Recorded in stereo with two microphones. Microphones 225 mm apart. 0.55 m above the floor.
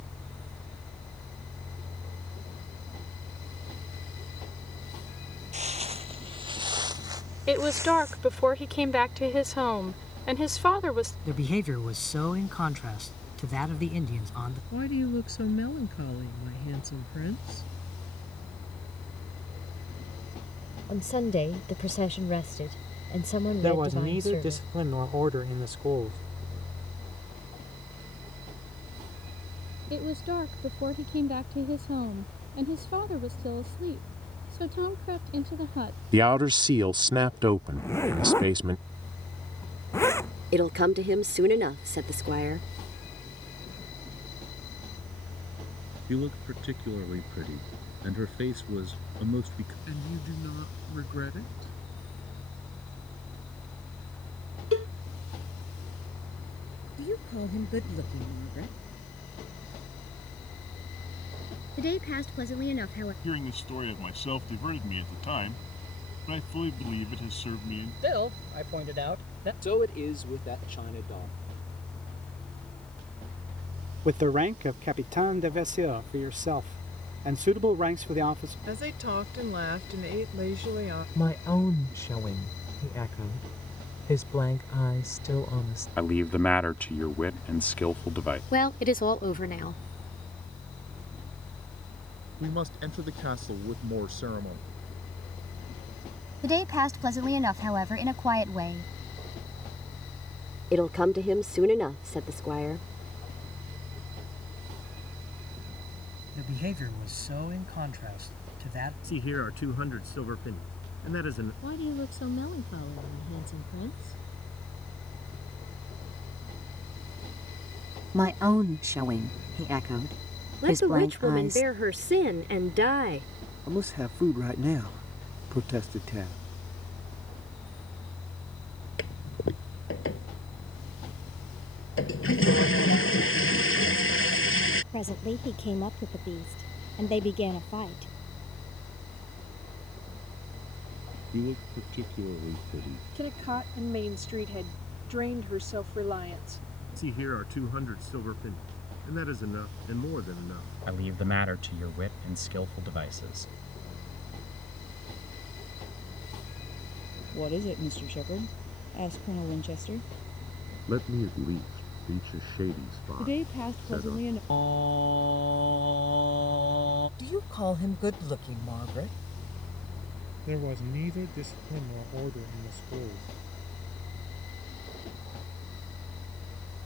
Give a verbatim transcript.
It was dark before he came back to his home, and his father was... Their behavior was so in contrast to that of the Indians on the... Why do you look so melancholy, my handsome prince? On Sunday, the procession rested, and someone read divine service. There was neither discipline nor order in the schools. It was dark before he came back to his home, and his father was still asleep. So Tom crept into the hut. The outer seal snapped open, and the spaceman... It'll come to him soon enough, said the squire. You look particularly pretty, and her face was a most becoming... And you do not regret it? Do you call him good-looking, Margaret? The day passed pleasantly enough, however. Hearing the story of myself diverted me at the time, but I fully believe it has served me in... Still, I pointed out, that... So it is with that China doll. With the rank of Capitaine de Vaisseau for yourself, and suitable ranks for the office... As they talked and laughed and ate leisurely on... My own showing, he echoed, his blank eyes still honest. I leave the matter to your wit and skillful device. Well, it is all over now. We must enter the castle with more ceremony. The day passed pleasantly enough, however, in a quiet way. It'll come to him soon enough, said the squire. Their behavior was so in contrast to that. See, here are two hundred silver pennies, and that is an... Why do you look so melancholy, my handsome prince? My own showing, he echoed. Let the rich woman eyes. bear her sin and die. I must have food right now, protested Tad. Presently he came up with the beast, and they began a fight. You look particularly pretty. Kennicott and Main Street had drained her self-reliance. See, here are two hundred silver pennies. And that is enough, and more than enough. I leave the matter to your wit and skillful devices. What is it, Mister Shepherd? Asked Colonel Winchester. Let me at least reach a shady spot. The day passed pleasantly enough. Do you call him good-looking, Margaret? There was neither discipline nor order in the schools.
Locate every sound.
5.5 s footsteps: 30° right (ahead or behind); by 8.2 s 10° right (ahead or behind)
7.5 s a woman speaking: centre (ahead or behind)
11.2 s a man speaking: centre (ahead or behind)
14.7 s a woman speaking: 85° left
20.9 s a woman speaking: 30° left (ahead or behind)
23.6 s a man speaking: 25° right (ahead or behind)
29.9 s a woman speaking: 40° right (ahead or behind)
36.1 s a man speaking: 20° right (ahead or behind)
37.8 s a zipper: 10° left (ahead or behind)
40.5 s a woman speaking: 50° right (ahead or behind)
46.1 s a man speaking: 65° right (ahead or behind)
49.9 s a woman speaking: 55° left (ahead or behind)
54.7 s a cowbell: 75° right (ahead or behind)
57.0 s a woman speaking: 60° left (ahead or behind)
61.8 s a woman speaking: 45° left (ahead or behind)
63.2 s a man speaking: 30° left (ahead or behind)
68.0 s a man speaking: 45° right (ahead or behind)
69.6 s a man speaking: 35° left (ahead or behind)
74.0 s a man speaking: 35° right (ahead or behind)
78.7 s a woman speaking: 55° right (ahead or behind)
81.2 s a woman speaking: 15° left (ahead or behind)
86.0 s a man speaking: 5° left (ahead or behind)
88.5 s a woman speaking: 40° left (ahead or behind)
92.4 s a man speaking: 65° right (ahead or behind)
96.4 s a woman speaking: 15° right (ahead or behind)
100.7 s a woman speaking: 5° right (ahead or behind)
106.3 s a man speaking: 45° right (ahead or behind)
109.0 s a man speaking: 75° left (ahead or behind)
111.6 s a woman speaking: 60° left (ahead or behind)
118.1 s a woman speaking: 10° right (ahead or behind)
120.6 s a woman speaking: 55° right (ahead or behind)
123.7 s a man speaking: 10° right (ahead or behind)
129.0 s a toilet flushing: 65° left (ahead or behind)
134.9 s a woman speaking: 25° left (ahead or behind)
141.3 s a man speaking: 50° right (ahead or behind)
143.2 s a woman speaking: 25° right (ahead or behind)
147.0 s a man speaking: 70° left (ahead or behind)
150.9 s a man speaking: 70° right (ahead or behind)
157.3 s a woman speaking: 35° left (ahead or behind)
160.9 s a man speaking: 20° right (ahead or behind)
163.2 s a woman speaking: 10° left (ahead or behind)
164.5 s singing: 80° left
167.2 s a woman speaking: 20° left (ahead or behind)
170.5 s a man speaking: 50° right (ahead or behind)